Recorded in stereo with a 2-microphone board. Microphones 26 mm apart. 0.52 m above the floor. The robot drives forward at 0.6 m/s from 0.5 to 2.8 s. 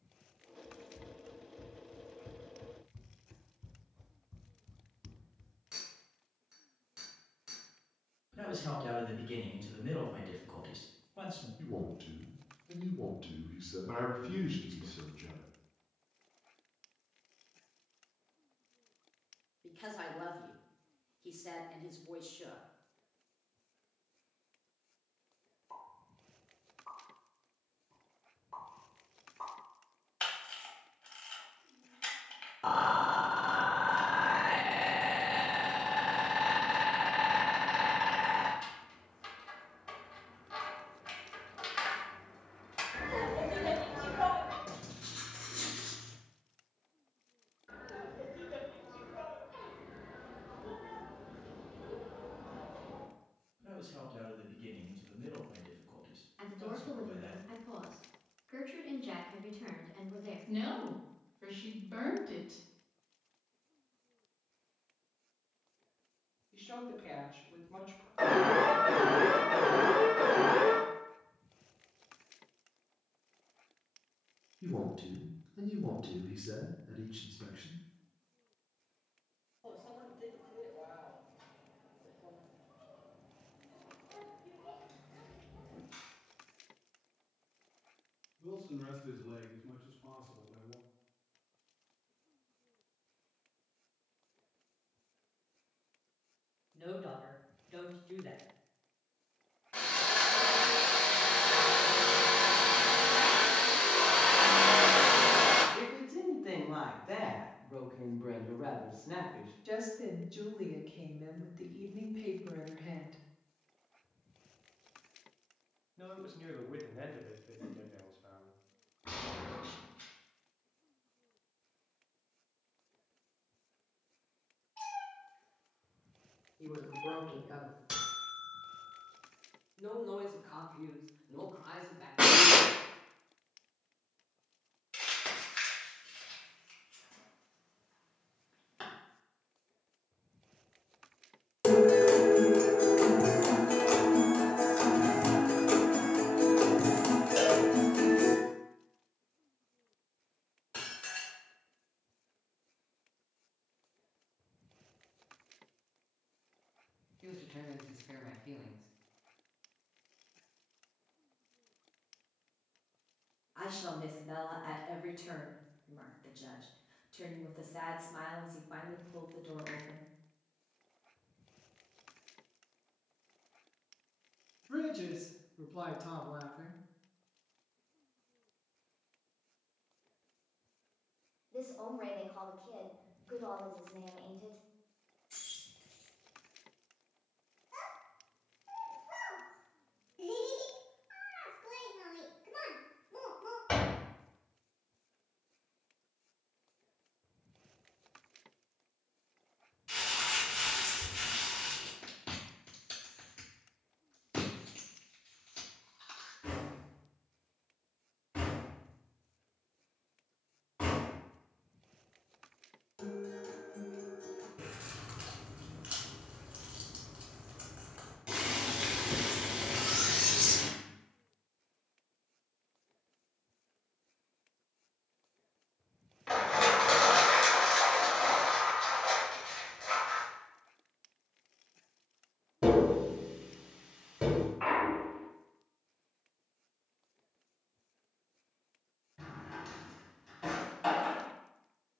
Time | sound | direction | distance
0.7 | running footsteps | 55° right (ahead or behind) | 1.2 m
5.7 | a clink | 10° right (ahead or behind) | 1.5 m
8.3 | a man speaking | 45° left (ahead or behind) | 1.9 m
11.6 | a man speaking | 15° left (ahead or behind) | 0.8 m
13.9 | a man speaking | 10° right (ahead or behind) | 0.7 m
19.6 | a woman speaking | centre (ahead or behind) | 0.7 m
25.7 | a pop | 40° right (ahead or behind) | 1.6 m
30.2 | a camera shutter | 45° left (ahead or behind) | 0.7 m
32.6 | a rattle | 5° left (ahead or behind) | 1.7 m
38.6 | scissors | 35° left (ahead or behind) | 0.7 m
42.9 | laughter | 25° right (ahead or behind) | 1.8 m
44.7 | writing | 55° left (ahead or behind) | 1.6 m
47.7 | laughter | 45° left (ahead or behind) | 1.4 m
53.6 | a man speaking | 10° right (ahead or behind) | 1.3 m
56.4 | a woman speaking | 35° right (ahead or behind) | 1.8 m
60.5 | a woman speaking | 20° right (ahead or behind) | 1.9 m
66.5 | a woman speaking | 50° left (ahead or behind) | 1.4 m
68.2 | an alarm | 25° right (ahead or behind) | 1.4 m
74.6 | a man speaking | 25° right (ahead or behind) | 1.1 m
79.6 | a microwave | 15° left (ahead or behind) | 1.1 m
85.9 | a camera shutter | 45° left (ahead or behind) | 1.9 m
88.4 | a man speaking | 30° right (ahead or behind) | 1.9 m
96.7 | a woman speaking | 30° right (ahead or behind) | 1.2 m
99.7 | sawing | 85° left | 0.7 m
105.7 | a woman speaking | 40° left (ahead or behind) | 1.3 m
109.7 | a woman speaking | 20° right (ahead or behind) | 0.8 m
116.0 | a man speaking | 15° right (ahead or behind) | 0.6 m
117.6 | a whoosh | 65° left (ahead or behind) | 0.7 m
119.0 | a gunshot | 75° left (ahead or behind) | 1.5 m
124.8 | a cat meowing | 75° left (ahead or behind) | 0.7 m
126.6 | a woman speaking | 60° left (ahead or behind) | 1.6 m
127.9 | a buzzer | 25° right (ahead or behind) | 1.2 m
129.8 | a man speaking | 20° left (ahead or behind) | 0.9 m
132.2 | a drill | 45° right (ahead or behind) | 1.7 m
134.9 | crumpling | 40° left (ahead or behind) | 1.2 m
141.6 | a guitar | 60° left (ahead or behind) | 0.5 m
147.4 | a cowbell | 25° right (ahead or behind) | 0.8 m
150.7 | dishes clattering | 60° left (ahead or behind) | 1.1 m
157.2 | a man speaking | 20° right (ahead or behind) | 0.8 m
163.6 | a woman speaking | 20° left (ahead or behind) | 0.7 m
169.7 | a finger snap | 5° right (ahead or behind) | 0.6 m
174.7 | a man speaking | centre (ahead or behind) | 0.9 m
181.5 | a woman speaking | 50° left (ahead or behind) | 1.6 m
185.3 | keys jangling | 15° left (ahead or behind) | 1.3 m
187.7 | a child speaking | 40° left (ahead or behind) | 0.6 m
193.7 | a door slam | 50° left (ahead or behind) | 1.2 m
199.9 | crumpling | 10° left (ahead or behind) | 1.8 m
202.0 | chewing | 65° left (ahead or behind) | 1.8 m
206.4 | knocking | 55° left (ahead or behind) | 1.5 m
213.0 | a guitar | 75° left (ahead or behind) | 0.8 m
214.6 | keys jangling | 55° right (ahead or behind) | 1.0 m
218.3 | boiling | 35° right (ahead or behind) | 0.9 m
219.7 | cutlery clinking | 70° left (ahead or behind) | 1.1 m
226.3 | crushing | 25° left (ahead or behind) | 0.9 m
232.6 | tapping | 30° right (ahead or behind) | 0.7 m
234.6 | a clunk | 10° right (ahead or behind) | 0.8 m
239.2 | a drawer | centre (ahead or behind) | 0.6 m